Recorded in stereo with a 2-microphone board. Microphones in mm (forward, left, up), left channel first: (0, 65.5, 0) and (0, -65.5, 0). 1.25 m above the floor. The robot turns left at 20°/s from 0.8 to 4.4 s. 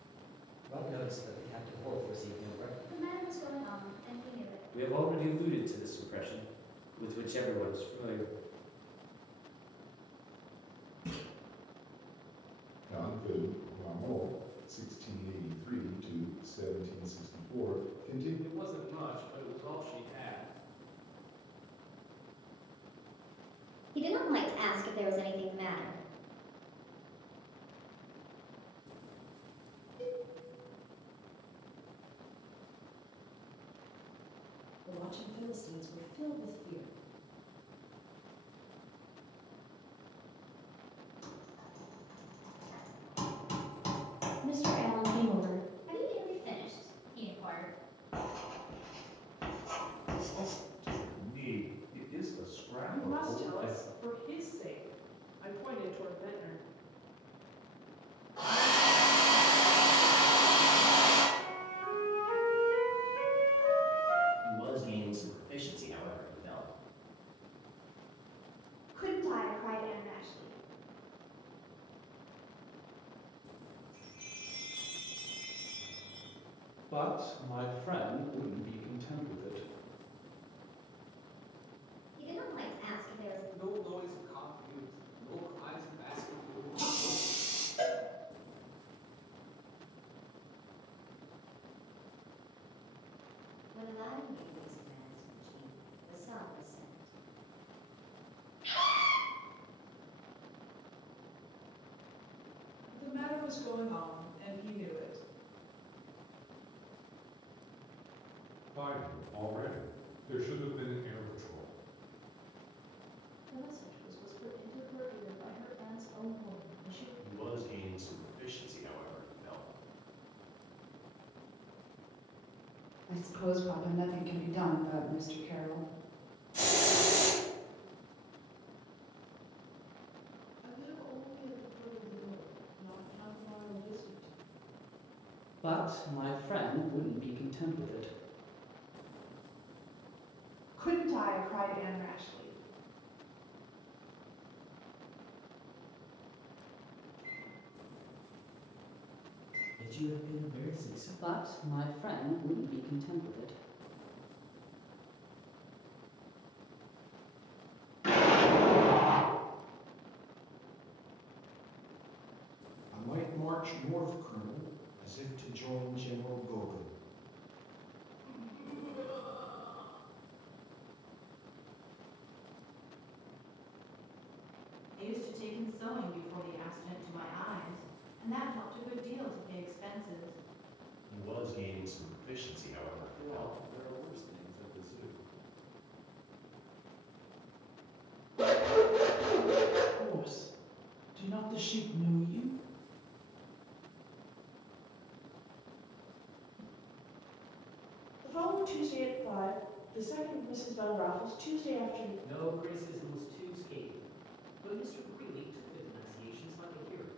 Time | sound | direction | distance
0.7 | a man speaking | 15° right | 0.7 m
2.8 | a woman speaking | 35° right | 0.6 m
4.7 | a man speaking | 80° left | 0.6 m
11.1 | a splash | 25° right (ahead or behind) | 1.5 m
12.9 | a man speaking | 55° left (ahead or behind) | 0.8 m
18.4 | a man speaking | 25° right (ahead or behind) | 0.7 m
23.9 | a woman speaking | 50° right (ahead or behind) | 0.5 m
30.0 | a cowbell | 40° left (ahead or behind) | 1.1 m
34.9 | a woman speaking | 60° left (ahead or behind) | 1.2 m
41.2 | typing on a keyboard | 55° left (ahead or behind) | 1.1 m
44.4 | a woman speaking | 15° left (ahead or behind) | 0.7 m
45.9 | a woman speaking | 60° left (ahead or behind) | 1.4 m
48.1 | writing | 25° left (ahead or behind) | 1.0 m
50.3 | a man speaking | 50° left (ahead or behind) | 1.4 m
52.9 | a woman speaking | 50° left (ahead or behind) | 0.9 m
58.4 | a hair dryer | 30° left (ahead or behind) | 0.5 m
61.4 | a flute | 15° left (ahead or behind) | 0.6 m
64.4 | a man speaking | 45° left (ahead or behind) | 0.9 m
68.9 | a woman speaking | 35° left (ahead or behind) | 1.1 m
73.9 | a chime | 35° left (ahead or behind) | 0.7 m
76.9 | a man speaking | 80° left | 0.9 m
82.2 | a woman speaking | 55° left (ahead or behind) | 1.0 m
83.5 | a man speaking | 30° left (ahead or behind) | 0.7 m
86.1 | a running tap | 45° left (ahead or behind) | 0.7 m
87.8 | a cowbell | 60° left (ahead or behind) | 1.2 m
93.7 | a woman speaking | 55° right (ahead or behind) | 0.8 m
98.6 | a scream | 50° left (ahead or behind) | 0.7 m
102.9 | a woman speaking | 75° left (ahead or behind) | 1.1 m
108.8 | a man speaking | 30° right (ahead or behind) | 1.2 m
113.5 | a woman speaking | 30° right (ahead or behind) | 1.2 m
117.2 | a man speaking | 55° left (ahead or behind) | 0.9 m
123.1 | a woman speaking | 50° left (ahead or behind) | 1.2 m
126.5 | a hiss | 65° left (ahead or behind) | 1.2 m
130.6 | a woman speaking | 55° left (ahead or behind) | 1.1 m
135.6 | a man speaking | 60° left (ahead or behind) | 0.6 m
140.8 | a woman speaking | 35° left (ahead or behind) | 0.9 m
147.2 | a microwave | 30° right (ahead or behind) | 1.0 m
149.8 | a man speaking | 45° left (ahead or behind) | 1.5 m
151.2 | a man speaking | 35° left (ahead or behind) | 0.6 m
158.0 | an explosion | 60° left (ahead or behind) | 0.7 m
162.9 | a man speaking | 55° left (ahead or behind) | 0.7 m
168.2 | laughter | 45° left (ahead or behind) | 1.3 m
175.0 | a woman speaking | 60° left (ahead or behind) | 1.3 m
181.1 | a man speaking | 60° left (ahead or behind) | 1.1 m
183.0 | a man speaking | 70° right (ahead or behind) | 0.5 m
188.4 | scissors | 5° right (ahead or behind) | 0.9 m
189.9 | a woman speaking | 40° left (ahead or behind) | 0.9 m
196.6 | a whoosh | 65° right (ahead or behind) | 0.6 m
198.2 | a woman speaking | 60° left (ahead or behind) | 1.1 m
202.2 | a man speaking | 35° left (ahead or behind) | 1.0 m